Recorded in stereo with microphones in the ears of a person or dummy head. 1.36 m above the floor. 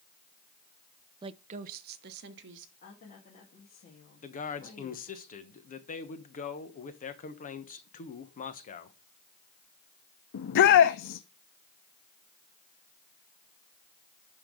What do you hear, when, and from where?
1.2 s a woman speaking: 25° right (ahead or behind), 0.5 m; by 2.7 s 60° right (ahead or behind), 1.5 m
2.8 s a woman speaking: 45° left (ahead or behind), 2.5 m
4.2 s a man speaking: 40° left (ahead or behind), 1.0 m
10.3 s a shout: 60° left (ahead or behind), 0.5 m